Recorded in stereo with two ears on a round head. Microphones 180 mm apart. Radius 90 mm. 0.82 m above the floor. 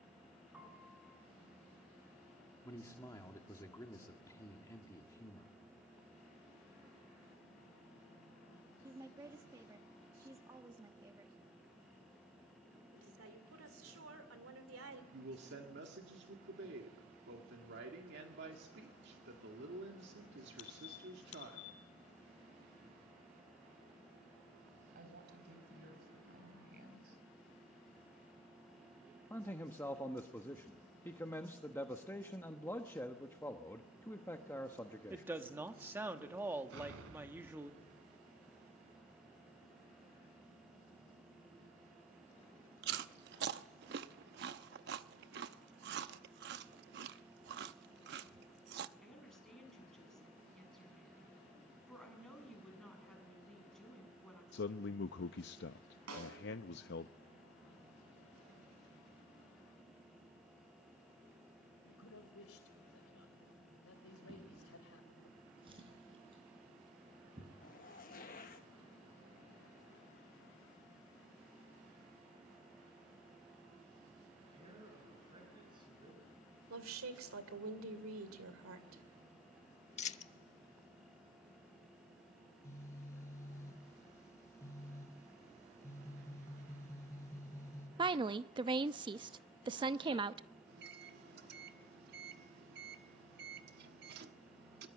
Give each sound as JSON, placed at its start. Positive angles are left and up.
{"t": 0.5, "sound": "a piano", "side_deg": -5, "distance_m": 9.0}
{"t": 2.6, "sound": "a man speaking", "side_deg": 15, "distance_m": 2.0}
{"t": 8.8, "sound": "a woman speaking", "side_deg": -15, "distance_m": 1.2}
{"t": 12.9, "sound": "a woman speaking", "side_deg": -70, "distance_m": 3.0}
{"t": 15.1, "sound": "a man speaking", "side_deg": -55, "distance_m": 2.0}
{"t": 20.6, "sound": "a squeak", "side_deg": 70, "distance_m": 3.0}
{"t": 24.9, "sound": "a woman speaking", "side_deg": -55, "distance_m": 4.5}
{"t": 29.3, "sound": "a man speaking", "side_deg": 10, "distance_m": 1.2}
{"t": 35.1, "sound": "a woman speaking", "side_deg": -10, "distance_m": 1.6}
{"t": 36.7, "sound": "an explosion", "side_deg": -75, "distance_m": 2.0}
{"t": 42.8, "sound": "chewing", "side_deg": -55, "distance_m": 0.8}
{"t": 49.0, "sound": "a woman speaking", "side_deg": 5, "distance_m": 6.5}
{"t": 54.5, "sound": "a man speaking", "side_deg": 55, "distance_m": 0.5}
{"t": 56.1, "sound": "a snare drum", "side_deg": -85, "distance_m": 7.0}
{"t": 61.9, "sound": "a man speaking", "side_deg": 75, "distance_m": 4.0}
{"t": 64.3, "sound": "a drawer", "side_deg": -25, "distance_m": 5.5}
{"t": 67.6, "sound": "a zipper", "side_deg": 45, "distance_m": 1.1}
{"t": 74.3, "sound": "a man speaking", "side_deg": -25, "distance_m": 9.0}
{"t": 76.7, "sound": "a woman speaking", "side_deg": -80, "distance_m": 2.5}
{"t": 80.0, "sound": "a dropped coin", "side_deg": 35, "distance_m": 0.8}
{"t": 82.6, "sound": "a phone buzzing", "side_deg": 15, "distance_m": 2.0}
{"t": 88.0, "sound": "a woman speaking", "side_deg": -25, "distance_m": 0.6}
{"t": 90.7, "sound": "a microwave", "side_deg": -50, "distance_m": 1.3}